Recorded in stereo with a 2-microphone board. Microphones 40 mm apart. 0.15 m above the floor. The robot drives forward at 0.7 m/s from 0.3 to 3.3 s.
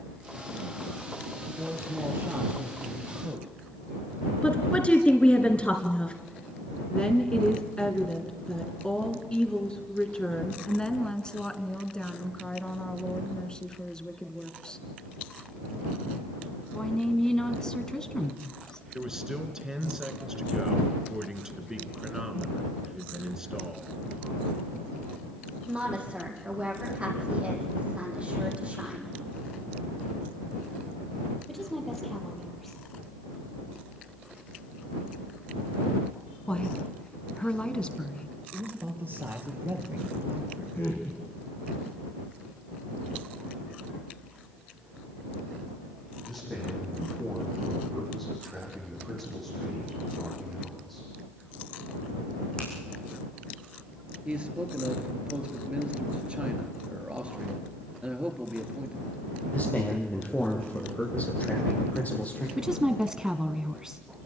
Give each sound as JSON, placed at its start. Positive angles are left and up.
{"t": 1.6, "sound": "a man speaking", "side_deg": -60, "distance_m": 3.5}
{"t": 4.4, "sound": "a woman speaking", "side_deg": 30, "distance_m": 1.9}
{"t": 6.9, "sound": "a woman speaking", "side_deg": 25, "distance_m": 1.8}
{"t": 10.6, "sound": "a woman speaking", "side_deg": 20, "distance_m": 1.4}
{"t": 16.7, "sound": "a woman speaking", "side_deg": 15, "distance_m": 1.5}
{"t": 18.9, "sound": "a man speaking", "side_deg": -15, "distance_m": 2.0}
{"t": 25.7, "sound": "a woman speaking", "side_deg": -30, "distance_m": 6.0}
{"t": 31.5, "sound": "a woman speaking", "side_deg": 5, "distance_m": 4.5}
{"t": 36.5, "sound": "a woman speaking", "side_deg": 25, "distance_m": 1.3}
{"t": 38.5, "sound": "a man speaking", "side_deg": -65, "distance_m": 3.5}
{"t": 40.8, "sound": "a man speaking", "side_deg": 80, "distance_m": 7.0}
{"t": 46.2, "sound": "a man speaking", "side_deg": 5, "distance_m": 7.0}
{"t": 52.6, "sound": "a finger snap", "side_deg": 25, "distance_m": 7.0}
{"t": 54.2, "sound": "a man speaking", "side_deg": -30, "distance_m": 2.5}
{"t": 59.5, "sound": "a man speaking", "side_deg": 45, "distance_m": 5.0}
{"t": 62.6, "sound": "a woman speaking", "side_deg": -15, "distance_m": 1.1}